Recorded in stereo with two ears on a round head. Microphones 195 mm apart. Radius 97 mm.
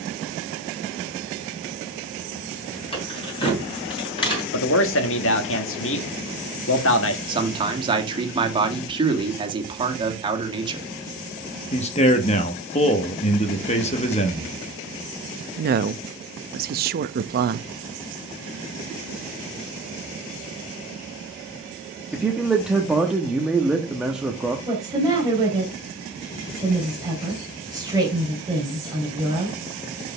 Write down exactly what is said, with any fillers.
But the worst enemy thou canst meet, wilt thou knight? Sometimes I treat my body purely as a part of outer nature. He stared now full into the face of his enemy. No, was his short reply. If you can let Ted Barton, you may let the Master of Grog. What's the matter with it? said Missus Pepper, straightening the things on the bureau.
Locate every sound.
2.9 s keys jangling: 25° left (ahead or behind), 4.5 m
4.5 s a man speaking: 65° left (ahead or behind), 1.5 m
7.3 s a man speaking: 20° right (ahead or behind), 1.9 m
11.7 s a man speaking: 30° left (ahead or behind), 1.1 m
15.6 s a woman speaking: 45° right (ahead or behind), 0.7 m
22.1 s a man speaking: 5° right (ahead or behind), 1.2 m
24.7 s a woman speaking: 15° right (ahead or behind), 3.5 m